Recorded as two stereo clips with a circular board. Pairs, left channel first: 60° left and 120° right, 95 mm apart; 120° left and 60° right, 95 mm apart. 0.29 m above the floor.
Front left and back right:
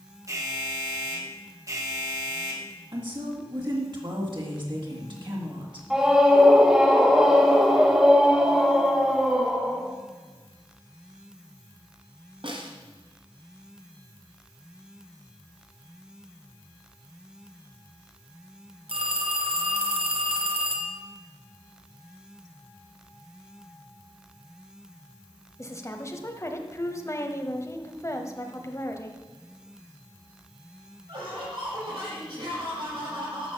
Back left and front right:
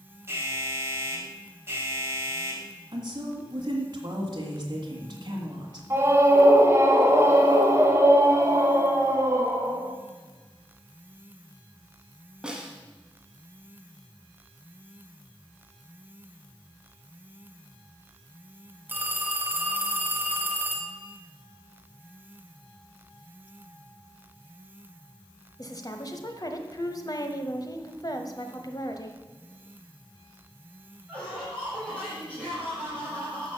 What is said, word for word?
And so, within twelve days, they came to Camelot. This establishes my credit, proves my amiability, and confirms my popularity.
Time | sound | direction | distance
0.3 | an alarm | 105° right | 2 m
2.9 | a woman speaking | 95° right | 2 m
5.9 | a scream | 45° right | 1.6 m
12.4 | a snare drum | 140° right | 1.8 m
18.9 | a phone ringing | 130° right | 1.6 m
25.6 | a woman speaking | 100° left | 1.1 m
31.1 | laughter | 135° right | 6 m